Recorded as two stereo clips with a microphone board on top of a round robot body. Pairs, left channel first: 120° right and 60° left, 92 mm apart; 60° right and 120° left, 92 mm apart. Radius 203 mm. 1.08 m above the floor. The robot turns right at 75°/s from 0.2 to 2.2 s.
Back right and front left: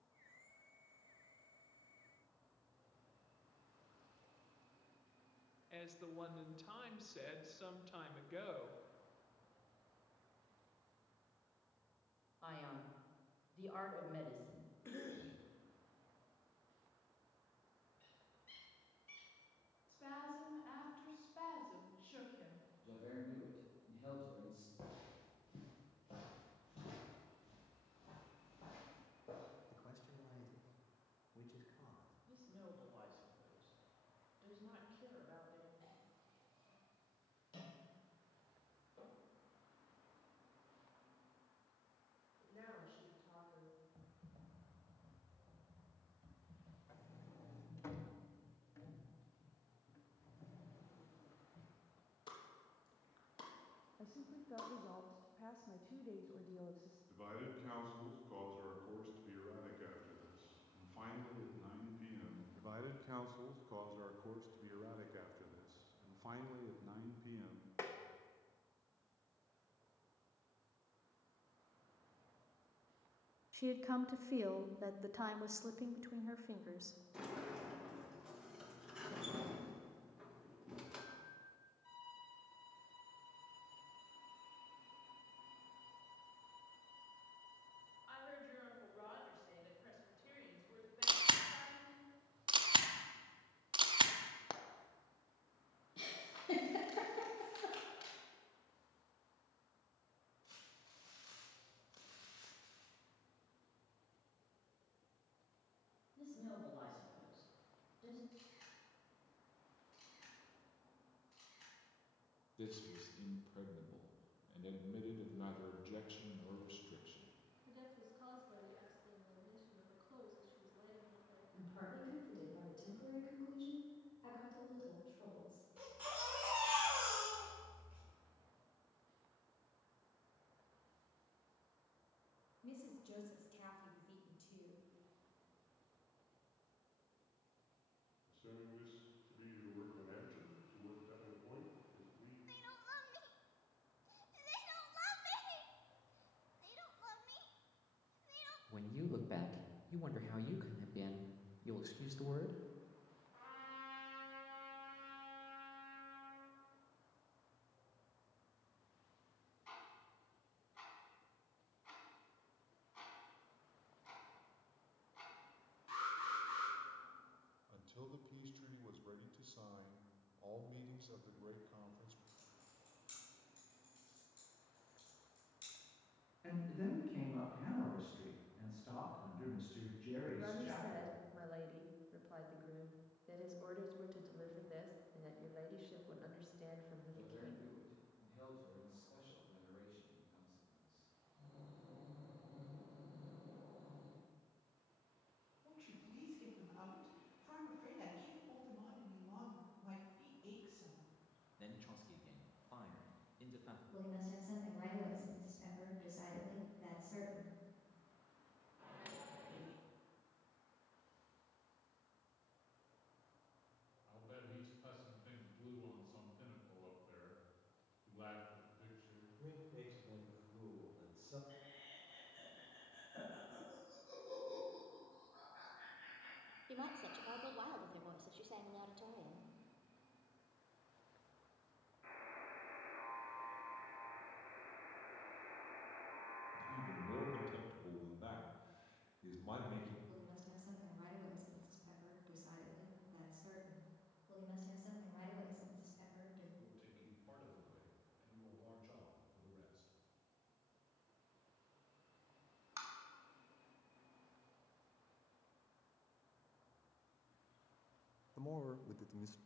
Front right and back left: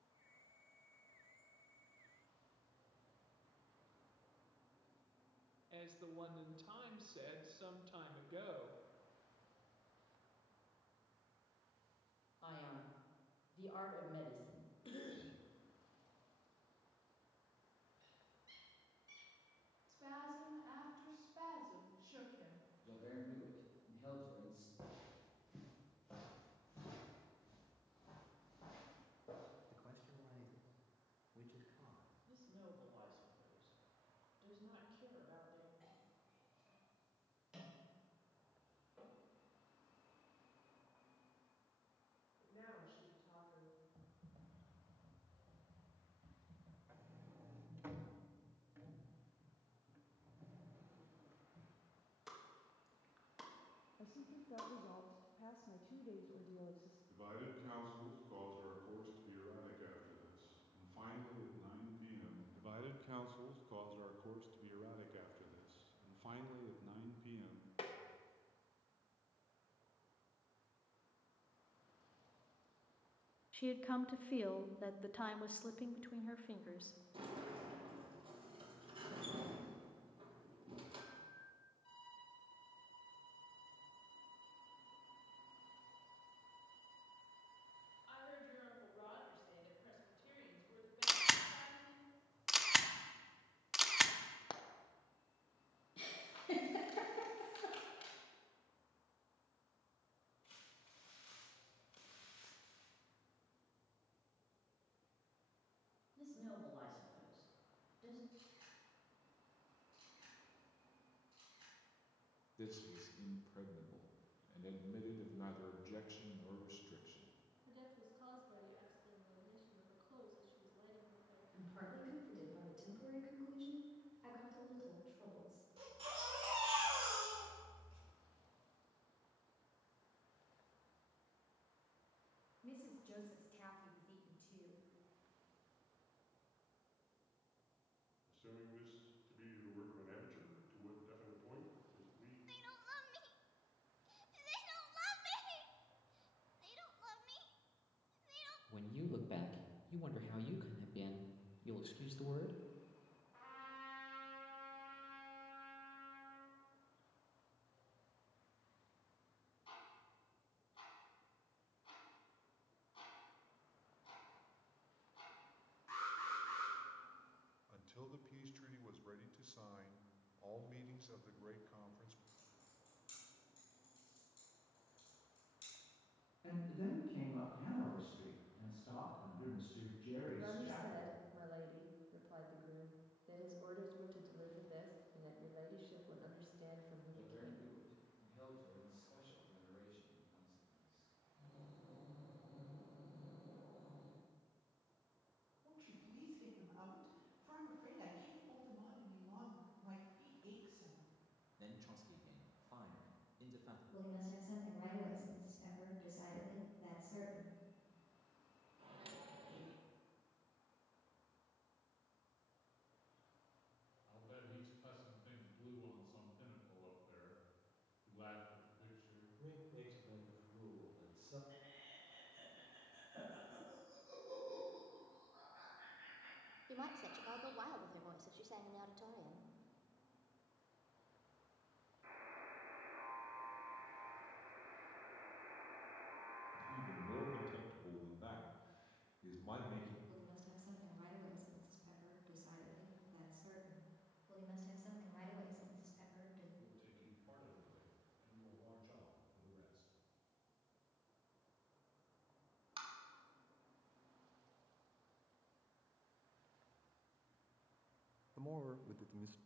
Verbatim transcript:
As the London Times said some time ago, Ion, the art of medicine. Spasm after spasm shook him. Javert knew it and held for an instant. The question arises, which is cause? This noble, I suppose, does not care about anything. But now I should talk of I simply got results past my two days ordeal of sus- Divided counsels caused our course to be erratic after this, and finally at nine p.m. Divided counsels caused our course to be erratic after this, and finally at nine p.m. She had come to feel that the time was slipping between her fingers. Miss Noble, I suppose. Does... This was impregnable, and admitted of neither objection nor restriction. Her death was caused by the accidental ignition of her clothes as she was lighting her pipe. And partly comforted by the temporary conclusion, I got a little troubles. Missus Joseph's taffy was eaten too. Assuming this to be the work of an amateur, to what uh, point is we... They don't love me! They don't love me! They don't love me! They don't... When you look back, you wonder how you could have been, you'll excuse the word? Until the peace treaty was ready to sign, all meetings of the Great Conference. And then came up Hanover Street and stopped under Mister Jerry's Run jacket. Said, my lady, replied the groom, that his orders were to deliver this, and that your ladyship would understand from whom it came. Knew it and held her in special veneration in consequence. Won't you please get them out? For I'm afraid I can't hold them on any longer. My feet ache so. Then Trotsky again, fire and indefatigable. Well, he must have something right away, said Missus Pepper, decidedly. That's certain. I'll bet he's cussing things blue on some pinnacle up there. He laughed at the picture. Drink makes men cruel, and some... You might set your gargled wild with your voice if you sang in the auditorium. Even more contemptible than that is my making... Well, he must have something right away, said Missus Pepper, decidedly. That's certain. Well, he must have something right away, said Missus Pepper. It will take you part of the way, and you will march on for the rest. The more with it, Miss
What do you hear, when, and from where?
5.7 s a woman speaking: 150° left, 1.0 m
12.4 s a man speaking: 40° right, 1.8 m
14.8 s a cough: 60° right, 1.6 m
18.0 s a bird: 170° left, 1.7 m
19.9 s a woman speaking: 165° left, 3 m
22.8 s a man speaking: 110° right, 2 m
24.8 s footsteps: straight behind, 1.8 m; by 29.5 s 95° right, 4 m
29.7 s a man speaking: 175° right, 1.7 m
32.3 s a woman speaking: 135° left, 2.5 m
35.8 s a clink: 160° right, 3.5 m
42.4 s a woman speaking: 90° right, 5 m
44.0 s typing on a keyboard: 100° left, 1.8 m
46.9 s a sliding door: straight behind, 1.0 m
52.3 s a pop: 155° right, 1.4 m
54.0 s a woman speaking: 50° right, 0.7 m
57.1 s a man speaking: 140° left, 2.5 m
62.5 s a man speaking: 110° left, 0.6 m
67.8 s tapping: 55° right, 0.8 m
73.5 s a woman speaking: 10° left, 0.8 m
77.1 s a sliding door: 145° left, 1.4 m
81.8 s a violin: 65° right, 3 m
88.1 s a woman speaking: 60° right, 3 m
91.0 s a camera shutter: 30° left, 0.6 m
94.5 s frying: 90° right, 0.7 m
96.0 s a giggle: 85° right, 1.1 m
100.4 s crumpling: 75° right, 1.1 m
106.2 s a woman speaking: 155° right, 3 m
108.3 s a camera shutter: 155° left, 3 m
112.6 s a man speaking: 110° right, 1.4 m
117.7 s a woman speaking: 100° left, 2.5 m
121.5 s a woman speaking: 160° right, 4 m
125.8 s a baby crying: 135° left, 3 m
132.6 s a woman speaking: 135° right, 2 m
138.3 s a man speaking: 155° right, 3 m
142.5 s crying: 155° right, 0.7 m
148.7 s a man speaking: 65° right, 1.1 m
153.3 s a trumpet: 135° right, 5 m
159.7 s ticking: 50° right, 3 m
165.9 s an alarm: 120° right, 4 m
167.7 s a man speaking: 40° left, 0.9 m
172.3 s typing on a keyboard: 85° right, 4 m
176.4 s a man speaking: 45° right, 3 m
180.3 s a woman speaking: 145° left, 1.9 m
187.1 s a man speaking: 115° right, 2.5 m
191.4 s breathing: 85° right, 3 m
195.6 s a woman speaking: 160° left, 4.5 m
201.6 s a man speaking: 165° left, 1.7 m
203.9 s a woman speaking: 55° right, 4 m
208.8 s a microwave: 130° left, 0.9 m
214.1 s a man speaking: 85° right, 3 m
219.4 s a man speaking: 120° left, 3.5 m
221.5 s laughter: 170° left, 5 m
226.7 s a woman speaking: 75° left, 1.0 m
232.0 s a buzzer: 175° left, 4 m
236.5 s a man speaking: 95° right, 1.6 m
240.1 s a woman speaking: 100° left, 2.5 m
244.3 s a woman speaking: 145° right, 4 m
246.6 s a man speaking: 140° left, 4.5 m
252.8 s tapping: 120° left, 1.7 m
258.4 s a man speaking: 175° right, 0.5 m